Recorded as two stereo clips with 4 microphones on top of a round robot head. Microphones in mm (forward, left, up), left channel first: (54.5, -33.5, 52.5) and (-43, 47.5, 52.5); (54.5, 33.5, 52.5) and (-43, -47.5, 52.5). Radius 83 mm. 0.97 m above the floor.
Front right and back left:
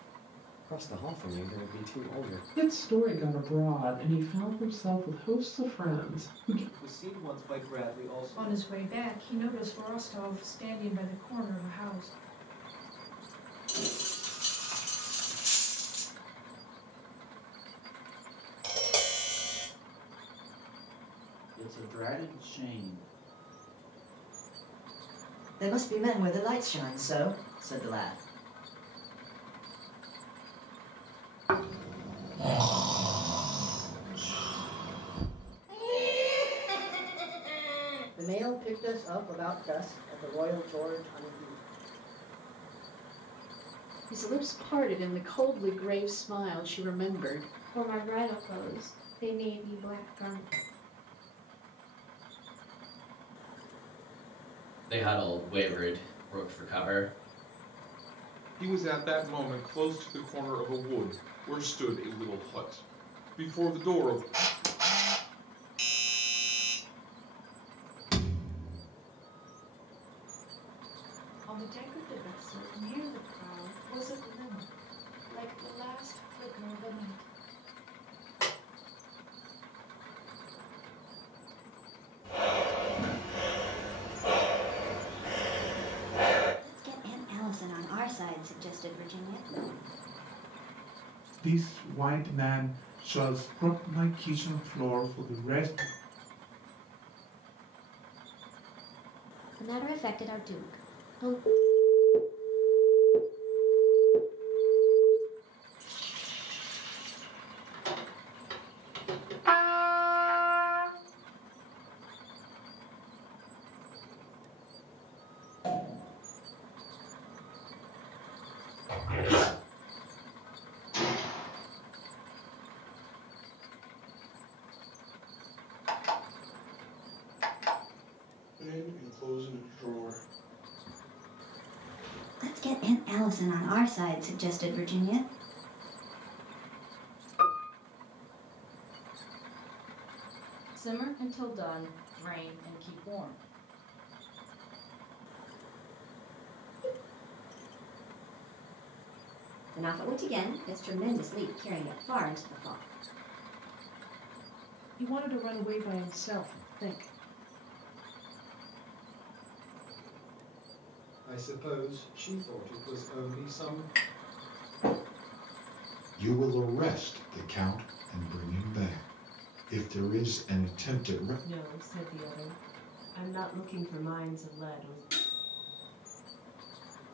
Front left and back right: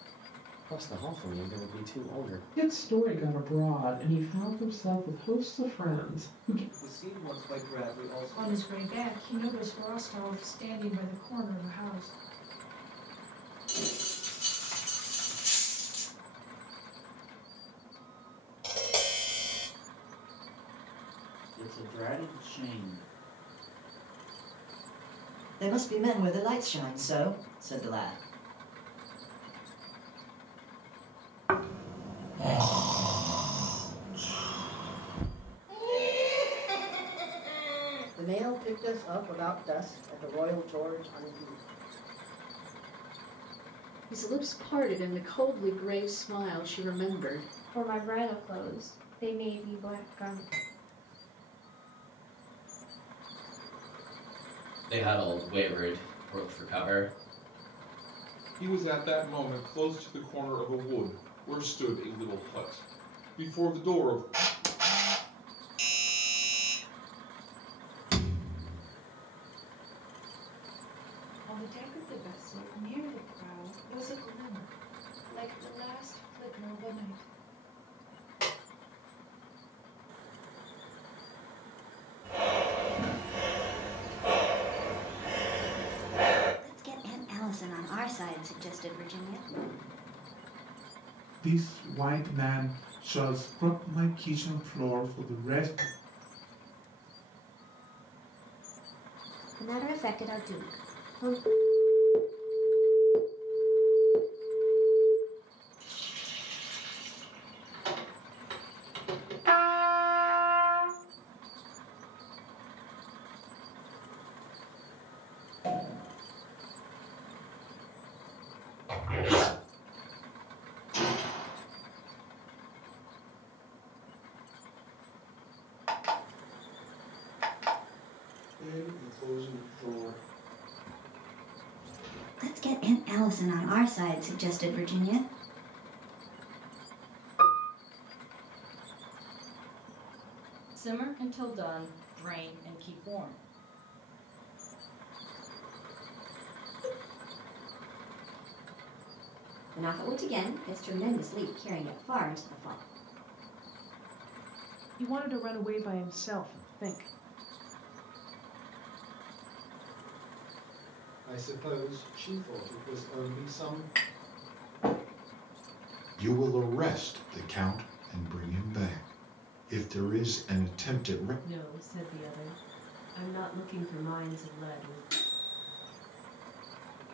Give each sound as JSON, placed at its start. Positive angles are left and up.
{"t": 0.7, "sound": "a man speaking", "azimuth_deg": -15, "distance_m": 0.7}
{"t": 2.6, "sound": "a woman speaking", "azimuth_deg": 55, "distance_m": 1.3}
{"t": 6.7, "sound": "a man speaking", "azimuth_deg": 50, "distance_m": 1.4}
{"t": 8.4, "sound": "a woman speaking", "azimuth_deg": -140, "distance_m": 1.5}
{"t": 13.7, "sound": "a dropped coin", "azimuth_deg": 0, "distance_m": 1.1}
{"t": 18.6, "sound": "tapping", "azimuth_deg": 90, "distance_m": 0.6}
{"t": 21.6, "sound": "a man speaking", "azimuth_deg": 15, "distance_m": 1.4}
{"t": 25.6, "sound": "a man speaking", "azimuth_deg": -160, "distance_m": 1.1}
{"t": 31.5, "sound": "snoring", "azimuth_deg": 160, "distance_m": 0.6}
{"t": 35.7, "sound": "laughter", "azimuth_deg": 5, "distance_m": 0.6}
{"t": 38.2, "sound": "a man speaking", "azimuth_deg": -145, "distance_m": 1.3}
{"t": 44.1, "sound": "a woman speaking", "azimuth_deg": 45, "distance_m": 1.3}
{"t": 47.7, "sound": "a woman speaking", "azimuth_deg": -30, "distance_m": 1.2}
{"t": 50.5, "sound": "cutlery clinking", "azimuth_deg": 165, "distance_m": 0.8}
{"t": 54.9, "sound": "a man speaking", "azimuth_deg": -120, "distance_m": 1.6}
{"t": 58.6, "sound": "a man speaking", "azimuth_deg": 55, "distance_m": 0.7}
{"t": 64.3, "sound": "a camera shutter", "azimuth_deg": 175, "distance_m": 0.6}
{"t": 65.8, "sound": "a doorbell", "azimuth_deg": -125, "distance_m": 1.2}
{"t": 68.1, "sound": "a thud", "azimuth_deg": -125, "distance_m": 1.1}
{"t": 71.5, "sound": "a woman speaking", "azimuth_deg": 40, "distance_m": 1.9}
{"t": 78.4, "sound": "a snare drum", "azimuth_deg": 30, "distance_m": 1.2}
{"t": 82.2, "sound": "breathing", "azimuth_deg": -75, "distance_m": 0.6}
{"t": 86.6, "sound": "a woman speaking", "azimuth_deg": 125, "distance_m": 0.7}
{"t": 89.5, "sound": "a piano", "azimuth_deg": 25, "distance_m": 1.6}
{"t": 91.4, "sound": "a man speaking", "azimuth_deg": 175, "distance_m": 1.7}
{"t": 95.8, "sound": "cutlery clinking", "azimuth_deg": 180, "distance_m": 1.3}
{"t": 99.6, "sound": "a woman speaking", "azimuth_deg": -10, "distance_m": 0.6}
{"t": 101.5, "sound": "an alarm", "azimuth_deg": -55, "distance_m": 0.5}
{"t": 105.8, "sound": "a running tap", "azimuth_deg": 175, "distance_m": 1.4}
{"t": 109.5, "sound": "a trumpet", "azimuth_deg": -125, "distance_m": 1.5}
{"t": 115.6, "sound": "a pop", "azimuth_deg": 20, "distance_m": 1.0}
{"t": 118.9, "sound": "a zipper", "azimuth_deg": -55, "distance_m": 0.9}
{"t": 120.9, "sound": "a gunshot", "azimuth_deg": 10, "distance_m": 1.6}
{"t": 125.9, "sound": "an alarm clock", "azimuth_deg": -65, "distance_m": 0.9}
{"t": 128.6, "sound": "a drawer", "azimuth_deg": -110, "distance_m": 0.6}
{"t": 132.4, "sound": "a woman speaking", "azimuth_deg": -155, "distance_m": 0.8}
{"t": 137.4, "sound": "a piano", "azimuth_deg": -15, "distance_m": 1.3}
{"t": 140.8, "sound": "a woman speaking", "azimuth_deg": -100, "distance_m": 0.7}
{"t": 146.8, "sound": "a cowbell", "azimuth_deg": -20, "distance_m": 1.7}
{"t": 149.8, "sound": "a woman speaking", "azimuth_deg": 170, "distance_m": 1.3}
{"t": 155.0, "sound": "a woman speaking", "azimuth_deg": -40, "distance_m": 0.6}
{"t": 161.3, "sound": "a man speaking", "azimuth_deg": -120, "distance_m": 1.2}
{"t": 163.9, "sound": "tapping", "azimuth_deg": -30, "distance_m": 1.2}
{"t": 166.2, "sound": "a man speaking", "azimuth_deg": -50, "distance_m": 0.7}
{"t": 171.4, "sound": "a woman speaking", "azimuth_deg": -10, "distance_m": 1.8}
{"t": 175.1, "sound": "a microwave", "azimuth_deg": -15, "distance_m": 1.6}